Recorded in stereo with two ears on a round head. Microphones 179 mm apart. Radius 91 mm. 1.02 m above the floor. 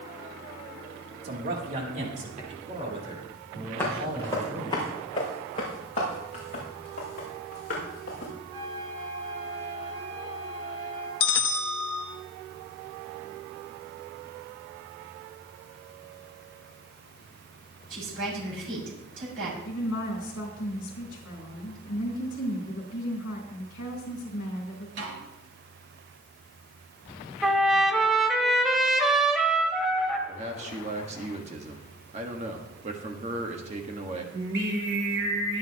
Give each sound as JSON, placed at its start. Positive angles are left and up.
{"t": 1.2, "sound": "a man speaking", "side_deg": -50, "distance_m": 2.5}
{"t": 3.8, "sound": "footsteps", "side_deg": 15, "distance_m": 5.0}
{"t": 8.5, "sound": "a flute", "side_deg": -40, "distance_m": 7.0}
{"t": 11.2, "sound": "a bell", "side_deg": 65, "distance_m": 1.3}
{"t": 17.9, "sound": "a woman speaking", "side_deg": -75, "distance_m": 6.0}
{"t": 19.6, "sound": "a woman speaking", "side_deg": 65, "distance_m": 3.5}
{"t": 25.0, "sound": "a snare drum", "side_deg": -65, "distance_m": 5.5}
{"t": 27.4, "sound": "a trumpet", "side_deg": 0, "distance_m": 1.4}
{"t": 30.3, "sound": "a man speaking", "side_deg": -30, "distance_m": 1.5}
{"t": 34.3, "sound": "singing", "side_deg": -55, "distance_m": 3.0}